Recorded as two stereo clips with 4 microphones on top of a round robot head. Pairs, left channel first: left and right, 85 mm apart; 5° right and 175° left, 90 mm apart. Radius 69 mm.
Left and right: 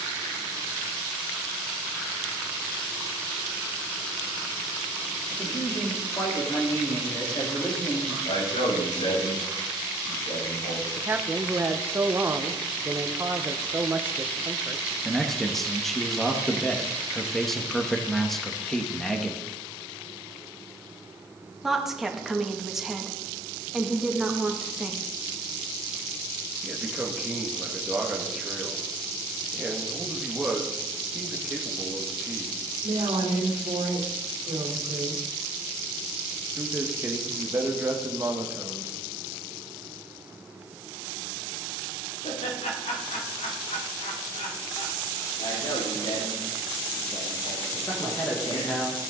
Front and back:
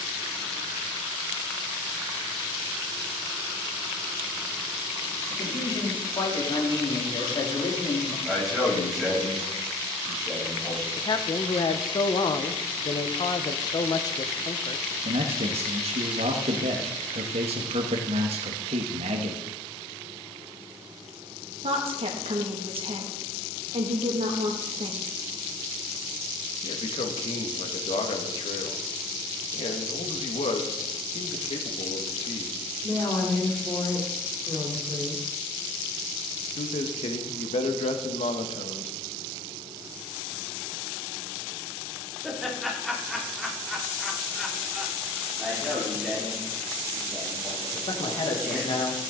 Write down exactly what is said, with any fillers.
The confusion is quite as unmeaningless as the listening. I tell you, Zaddy, the captain, who had so long been a cause of so much discomfort. The next instant, she was off the bed, her face a perfect mask of hate and agony. Thoughts kept coming into his head, and he did not want to think. He had become keen, like a dog on the trail. And as old as he was, he was capable of achieving. Now I'm in for it, still agree. Susan's case is better dressed in monotone. I know you, Daddy. It's like my head of it now.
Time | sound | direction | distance
5.3 | a man speaking | 30° left | 3 m
8.2 | a man speaking | 90° left | 7.5 m
11.0 | a man speaking | 25° right | 0.9 m
15.1 | a man speaking | 175° left | 1.1 m
21.6 | a woman speaking | 175° right | 1.9 m
26.6 | a man speaking | 5° right | 1.7 m
32.8 | a woman speaking | 70° right | 2.5 m
36.6 | a man speaking | 20° right | 1.2 m
42.2 | laughter | 85° left | 2.5 m
45.4 | a man speaking | 85° left | 4 m
47.7 | a man speaking | 20° left | 1.6 m